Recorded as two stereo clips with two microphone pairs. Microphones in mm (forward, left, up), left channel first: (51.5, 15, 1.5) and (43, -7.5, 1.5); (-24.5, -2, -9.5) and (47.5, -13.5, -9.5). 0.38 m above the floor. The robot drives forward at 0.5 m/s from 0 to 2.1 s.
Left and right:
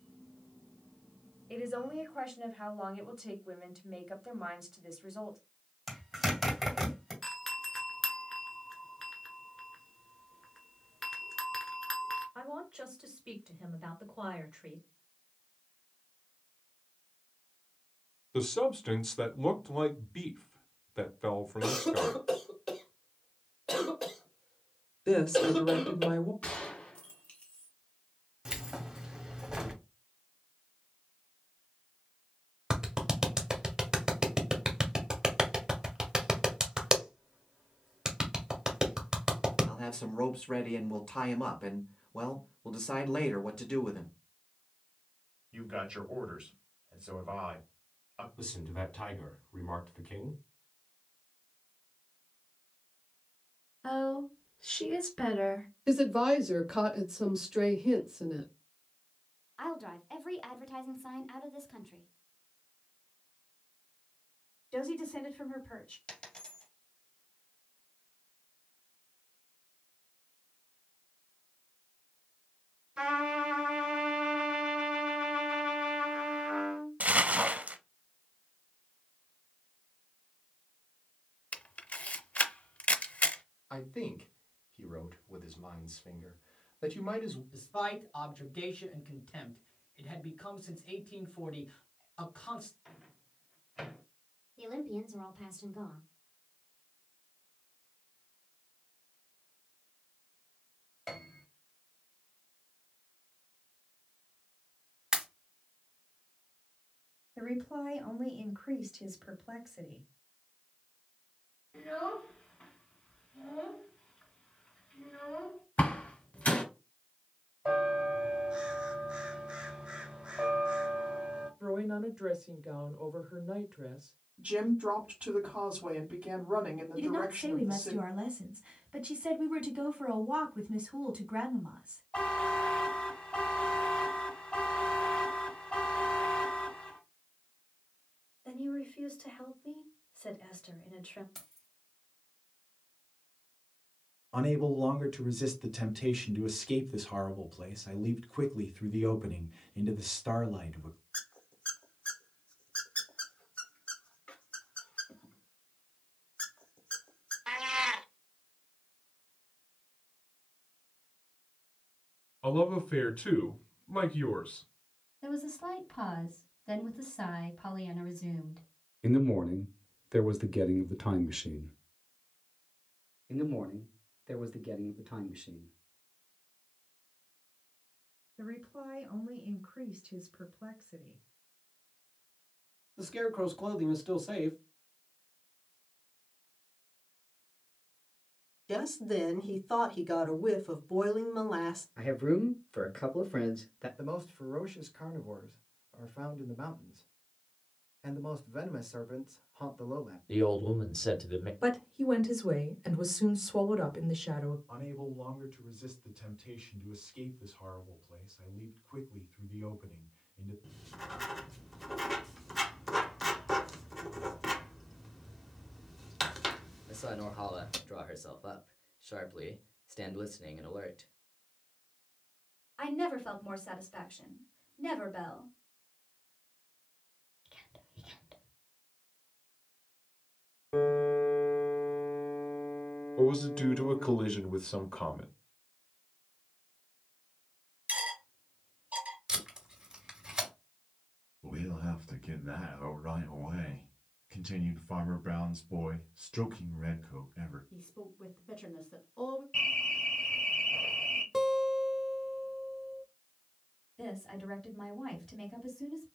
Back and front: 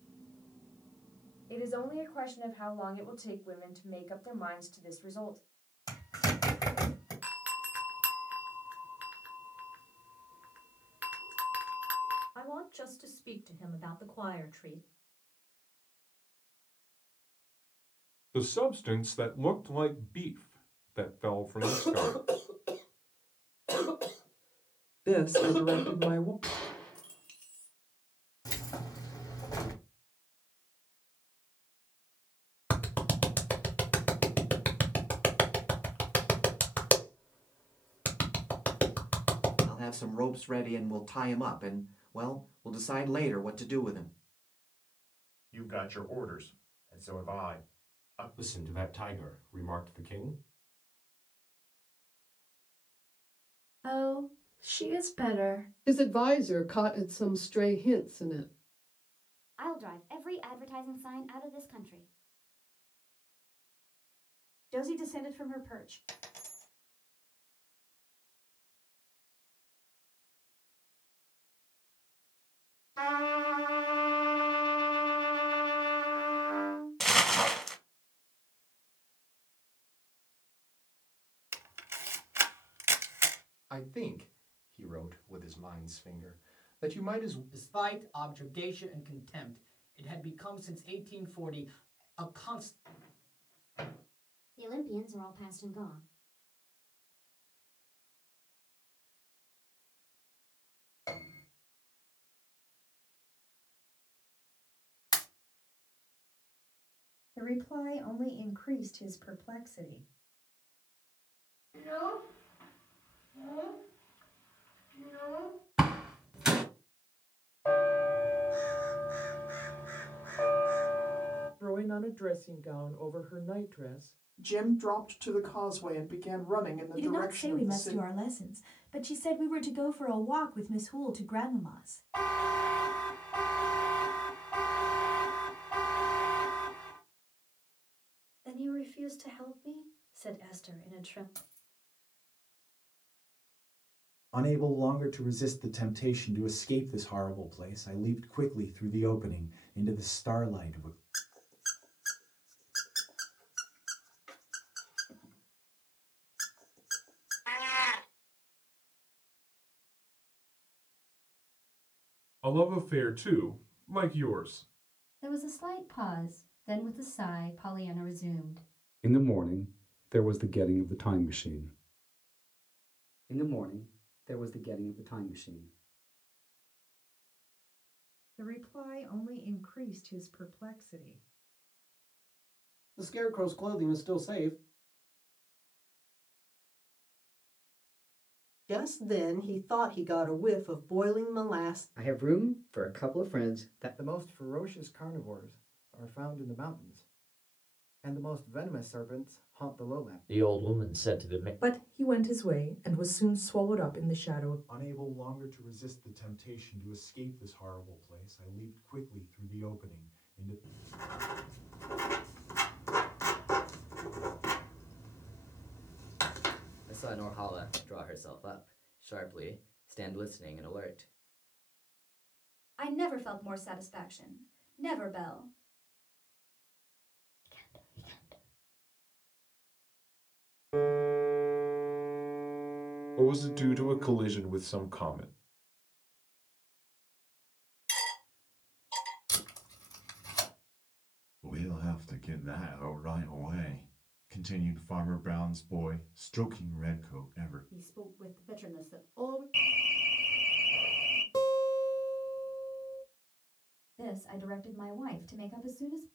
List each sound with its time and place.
1.5 s a woman speaking: 165° left, 1.3 m; by 5.4 s 170° left, 1.6 m
5.9 s a zipper: 155° left, 2.5 m
7.2 s a doorbell: 5° left, 1.3 m
12.3 s a woman speaking: 170° right, 2 m
18.3 s a man speaking: 120° left, 0.8 m
21.6 s a cough: 135° left, 1.5 m
25.1 s a woman speaking: 115° left, 1.0 m
26.4 s a gunshot: 95° left, 1.4 m
28.4 s keys jangling: straight behind, 1.4 m
32.7 s a clap: 145° right, 1.2 m
39.7 s a man speaking: 100° left, 1.6 m
45.5 s a man speaking: 150° right, 2 m
48.4 s a man speaking: 105° left, 2.5 m
53.8 s a woman speaking: 35° left, 1.6 m
55.9 s a woman speaking: 140° right, 0.8 m
59.6 s a woman speaking: straight ahead, 0.8 m
64.7 s a woman speaking: 95° left, 3 m
66.1 s a dropped coin: 110° left, 2.5 m
73.0 s a trumpet: 170° right, 2.5 m
77.0 s crumpling: 105° right, 0.5 m
81.5 s a camera shutter: 40° left, 0.6 m
83.7 s a man speaking: 65° left, 1.7 m
87.5 s a man speaking: 95° left, 2.5 m
92.8 s a microwave: 150° left, 1.4 m
94.6 s a woman speaking: straight behind, 2 m
101.1 s a piano: 145° left, 1.1 m
105.1 s a pop: 175° right, 1.7 m
107.4 s a woman speaking: 165° left, 1.9 m
111.7 s a child speaking: 110° left, 2 m
115.8 s a door slam: 70° left, 1.9 m
117.7 s a bell: 140° right, 1.0 m
121.6 s a woman speaking: 160° right, 0.9 m
124.4 s a woman speaking: 140° right, 2 m
127.0 s a woman speaking: 135° right, 2.5 m
132.1 s a buzzer: 100° left, 2.5 m
138.4 s a woman speaking: 75° left, 1.5 m
141.3 s keys jangling: 140° left, 1.6 m
144.3 s a man speaking: 160° left, 1.2 m
151.1 s a squeak: 75° left, 0.9 m
157.5 s a cat meowing: 155° right, 0.6 m
162.4 s a man speaking: 45° left, 1.8 m
165.2 s a woman speaking: 115° left, 2.5 m
169.0 s a man speaking: 145° right, 0.8 m
173.3 s a man speaking: 165° right, 1.6 m
178.4 s a woman speaking: 120° right, 1.7 m
183.0 s a man speaking: 155° left, 1.9 m
188.7 s a woman speaking: 10° left, 0.8 m
192.0 s a man speaking: 95° left, 1.4 m
194.0 s a man speaking: straight behind, 1.0 m
200.3 s a man speaking: 30° left, 0.9 m
201.6 s a woman speaking: 175° left, 1.1 m
204.7 s a man speaking: 170° right, 2.5 m
210.6 s writing: 150° left, 0.8 m
216.9 s a man speaking: 125° left, 0.9 m
222.8 s a woman speaking: 90° left, 1.9 m
227.4 s whispering: 165° right, 1.3 m
230.7 s a piano: 65° left, 0.5 m
233.2 s a man speaking: 75° left, 1.2 m
237.9 s cutlery clinking: 120° right, 1.7 m
239.3 s tape being pulled: 175° right, 3 m
241.4 s a man speaking: 110° right, 1.4 m
247.7 s a woman speaking: 45° left, 1.7 m
249.5 s an alarm: 80° left, 2.5 m
251.3 s a guitar: 170° left, 0.7 m
254.0 s a woman speaking: 140° left, 2.5 m